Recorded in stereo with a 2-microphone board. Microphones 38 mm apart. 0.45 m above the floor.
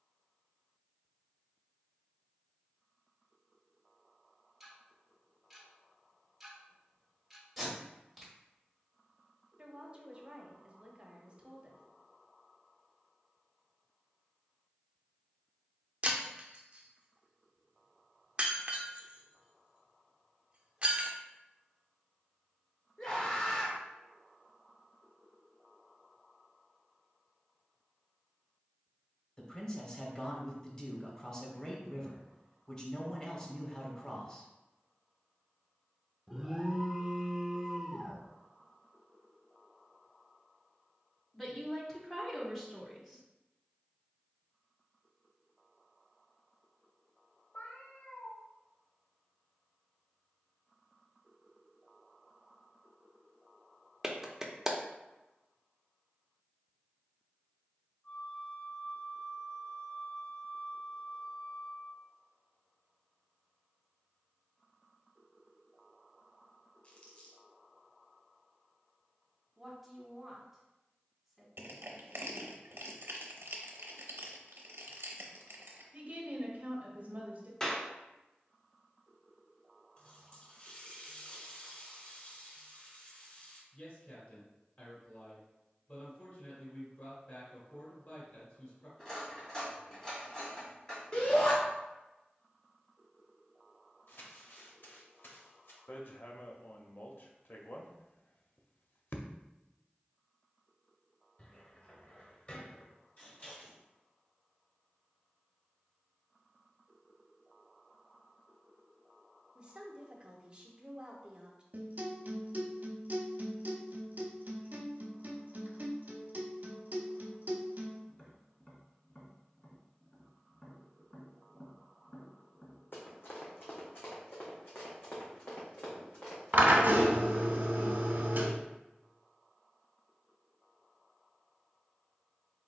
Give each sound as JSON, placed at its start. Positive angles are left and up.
{"t": 4.6, "sound": "ticking", "side_deg": 0, "distance_m": 1.0}
{"t": 7.6, "sound": "tape being pulled", "side_deg": 5, "distance_m": 1.5}
{"t": 9.6, "sound": "a woman speaking", "side_deg": -30, "distance_m": 0.8}
{"t": 16.0, "sound": "breaking glass", "side_deg": -30, "distance_m": 0.6}
{"t": 23.0, "sound": "a scream", "side_deg": 35, "distance_m": 1.1}
{"t": 29.4, "sound": "a man speaking", "side_deg": 20, "distance_m": 1.0}
{"t": 36.3, "sound": "an alarm", "side_deg": 5, "distance_m": 0.6}
{"t": 41.3, "sound": "a woman speaking", "side_deg": 10, "distance_m": 1.0}
{"t": 47.5, "sound": "a cat meowing", "side_deg": 70, "distance_m": 0.9}
{"t": 54.0, "sound": "a clap", "side_deg": -10, "distance_m": 0.6}
{"t": 58.0, "sound": "a flute", "side_deg": 55, "distance_m": 2.0}
{"t": 66.8, "sound": "crumpling", "side_deg": 40, "distance_m": 1.4}
{"t": 69.6, "sound": "a woman speaking", "side_deg": -5, "distance_m": 1.2}
{"t": 71.6, "sound": "crushing", "side_deg": -75, "distance_m": 0.7}
{"t": 75.9, "sound": "a woman speaking", "side_deg": -40, "distance_m": 0.9}
{"t": 77.6, "sound": "a clap", "side_deg": 20, "distance_m": 0.7}
{"t": 80.0, "sound": "a running tap", "side_deg": 35, "distance_m": 1.4}
{"t": 83.7, "sound": "a man speaking", "side_deg": 55, "distance_m": 1.6}
{"t": 89.0, "sound": "cutlery clinking", "side_deg": 20, "distance_m": 1.7}
{"t": 91.1, "sound": "a shout", "side_deg": 35, "distance_m": 1.1}
{"t": 94.1, "sound": "crumpling", "side_deg": 70, "distance_m": 0.8}
{"t": 95.9, "sound": "hammering", "side_deg": 55, "distance_m": 0.5}
{"t": 101.4, "sound": "a cupboard door", "side_deg": 30, "distance_m": 0.7}
{"t": 103.2, "sound": "scissors", "side_deg": 60, "distance_m": 2.0}
{"t": 109.5, "sound": "a woman speaking", "side_deg": -25, "distance_m": 0.9}
{"t": 111.7, "sound": "a guitar", "side_deg": -55, "distance_m": 0.7}
{"t": 118.1, "sound": "tapping", "side_deg": 35, "distance_m": 1.1}
{"t": 122.9, "sound": "running footsteps", "side_deg": 65, "distance_m": 1.6}
{"t": 126.5, "sound": "a drill", "side_deg": -65, "distance_m": 0.7}